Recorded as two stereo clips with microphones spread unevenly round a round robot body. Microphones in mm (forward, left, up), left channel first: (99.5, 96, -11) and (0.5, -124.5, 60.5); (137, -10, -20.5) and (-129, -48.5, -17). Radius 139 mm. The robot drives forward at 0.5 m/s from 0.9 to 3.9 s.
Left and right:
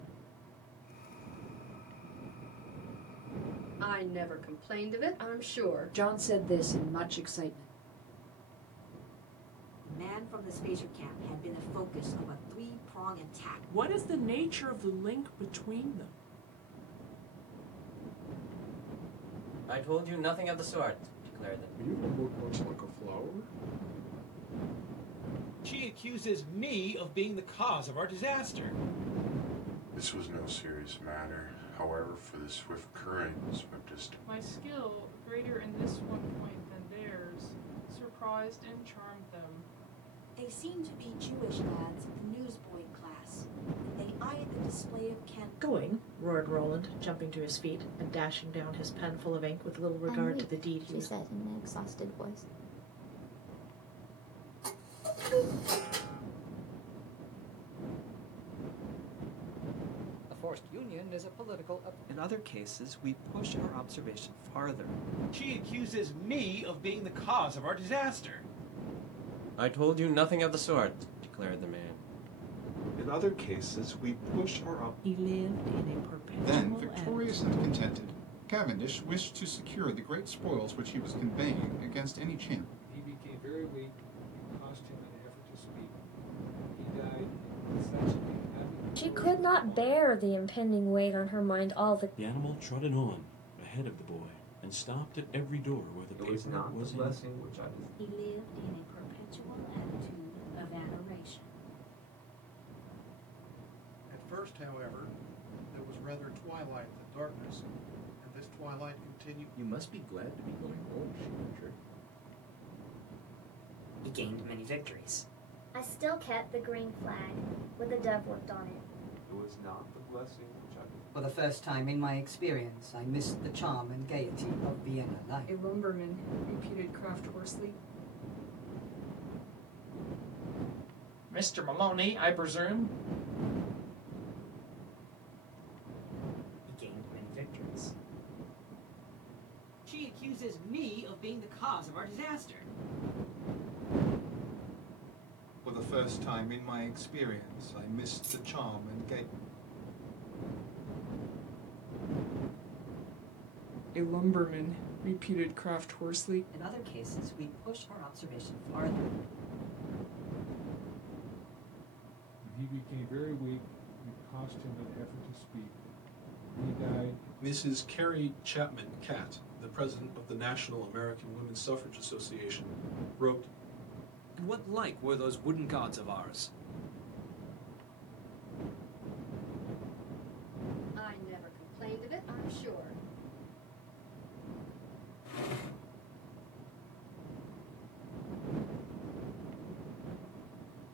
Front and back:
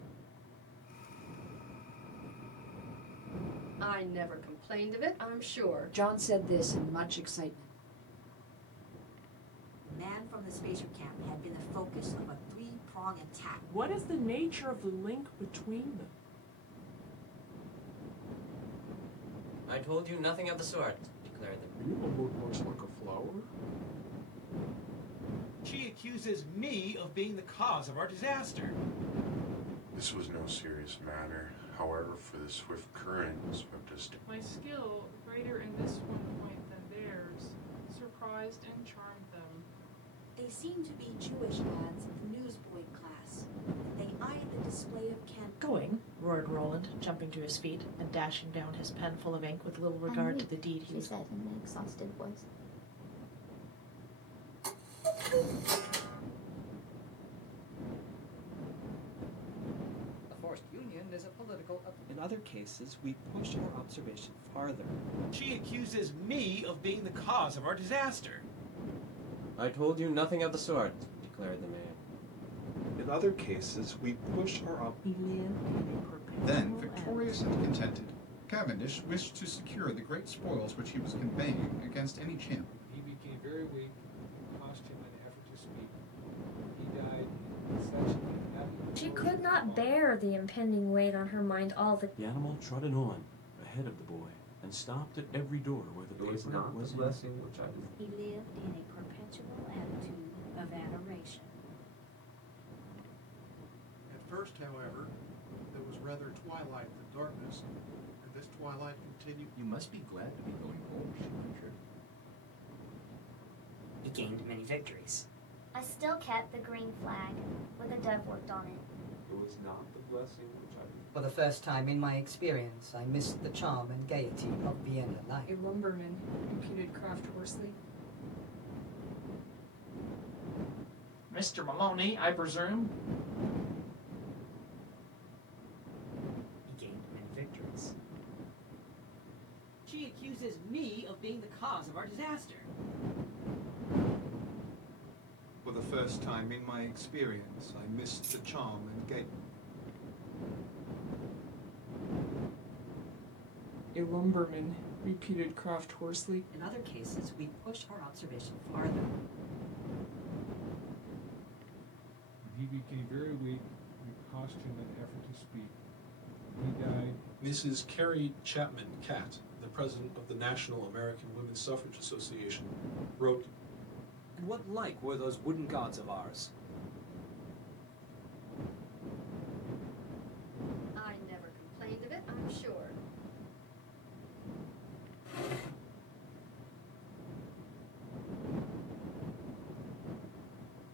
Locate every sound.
3.8 s a woman speaking: 165° right, 1.6 m
5.9 s a woman speaking: 170° left, 1.6 m
9.8 s a woman speaking: 155° left, 2 m
13.7 s a woman speaking: 90° right, 0.9 m
19.7 s a man speaking: 160° left, 1.9 m
21.8 s a man speaking: 160° right, 1.0 m
25.6 s a man speaking: 45° left, 0.6 m
29.9 s a man speaking: 175° right, 1.9 m
34.3 s a woman speaking: 145° right, 1.6 m
40.4 s a woman speaking: 145° right, 1.9 m
45.6 s a woman speaking: 170° right, 1.3 m
50.1 s a woman speaking: 70° left, 0.7 m
54.6 s a chime: 170° left, 1.5 m
60.3 s a man speaking: 40° right, 0.7 m
62.1 s a man speaking: 115° right, 0.6 m
65.3 s a man speaking: 150° left, 0.8 m
69.6 s a man speaking: 100° right, 0.5 m
73.0 s a man speaking: 140° left, 1.6 m
75.0 s a woman speaking: 45° right, 0.5 m
76.4 s a man speaking: 40° right, 1.1 m
82.8 s a man speaking: straight behind, 2 m
89.0 s a woman speaking: 35° left, 0.6 m
92.2 s a man speaking: 80° left, 0.6 m
96.1 s a man speaking: 150° right, 3 m
98.0 s a woman speaking: 125° left, 1.3 m
104.1 s a man speaking: straight behind, 1.6 m
109.5 s a man speaking: 175° right, 1.3 m
114.0 s a man speaking: 165° right, 1.9 m
115.7 s a woman speaking: straight behind, 3 m
119.2 s a man speaking: 160° right, 2.5 m
121.1 s a man speaking: 160° left, 2.5 m
125.5 s a woman speaking: 160° right, 2.5 m
131.3 s a man speaking: 30° right, 1.0 m
136.7 s a man speaking: 145° right, 3 m
139.9 s a man speaking: 105° right, 1.3 m
145.7 s a man speaking: 145° right, 1.3 m
148.2 s a dropped coin: 150° right, 1.2 m
153.9 s a woman speaking: 155° right, 0.6 m
156.5 s a man speaking: 165° left, 2.5 m
162.4 s a man speaking: 155° left, 0.5 m
167.4 s a man speaking: 165° right, 2.5 m
174.4 s a man speaking: 95° right, 0.8 m
180.9 s a woman speaking: 170° left, 2 m
185.2 s a drawer: 45° left, 0.5 m